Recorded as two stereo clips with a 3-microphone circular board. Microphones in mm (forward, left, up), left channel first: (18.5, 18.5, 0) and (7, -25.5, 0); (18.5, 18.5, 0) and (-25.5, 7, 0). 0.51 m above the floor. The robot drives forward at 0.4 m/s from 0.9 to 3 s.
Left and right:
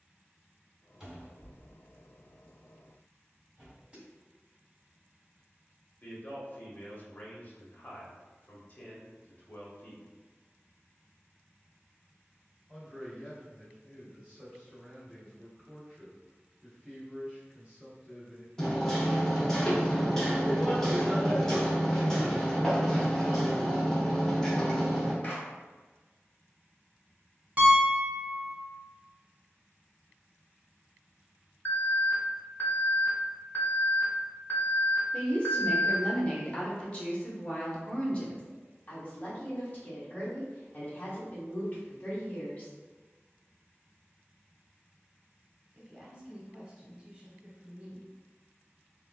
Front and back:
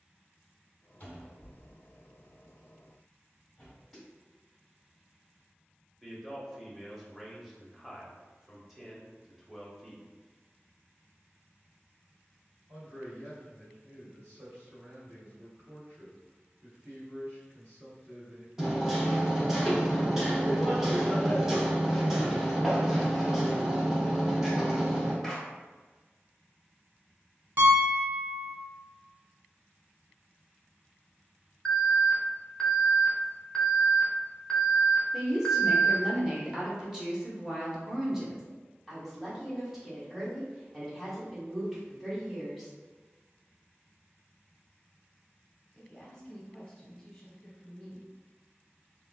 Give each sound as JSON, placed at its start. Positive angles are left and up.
{"t": 1.0, "sound": "a cupboard door", "azimuth_deg": -35, "distance_m": 1.8}
{"t": 3.9, "sound": "a snare drum", "azimuth_deg": -70, "distance_m": 1.3}
{"t": 6.0, "sound": "a man speaking", "azimuth_deg": 110, "distance_m": 0.9}
{"t": 12.7, "sound": "a man speaking", "azimuth_deg": -170, "distance_m": 1.5}
{"t": 18.6, "sound": "hammering", "azimuth_deg": 135, "distance_m": 0.7}
{"t": 25.2, "sound": "a clap", "azimuth_deg": 100, "distance_m": 1.1}
{"t": 27.6, "sound": "a piano", "azimuth_deg": -145, "distance_m": 0.7}
{"t": 31.6, "sound": "an alarm", "azimuth_deg": 95, "distance_m": 1.0}
{"t": 35.1, "sound": "a woman speaking", "azimuth_deg": 125, "distance_m": 0.8}
{"t": 38.9, "sound": "a woman speaking", "azimuth_deg": 110, "distance_m": 1.1}
{"t": 45.7, "sound": "a woman speaking", "azimuth_deg": -50, "distance_m": 1.1}